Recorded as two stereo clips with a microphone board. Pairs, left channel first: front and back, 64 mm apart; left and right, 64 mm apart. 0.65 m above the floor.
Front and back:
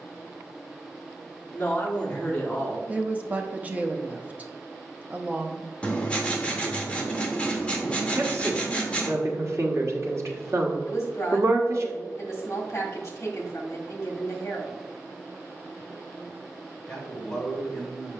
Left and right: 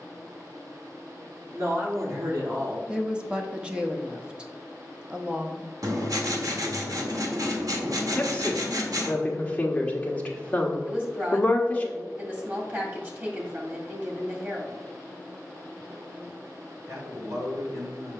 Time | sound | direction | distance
1.5 | a man speaking | 55° right | 1.5 m
2.9 | a woman speaking | 150° right | 0.8 m
5.8 | writing | 70° right | 1.2 m
8.2 | a woman speaking | 155° left | 1.4 m
10.8 | a woman speaking | 35° right | 1.9 m
16.9 | a man speaking | 75° right | 3 m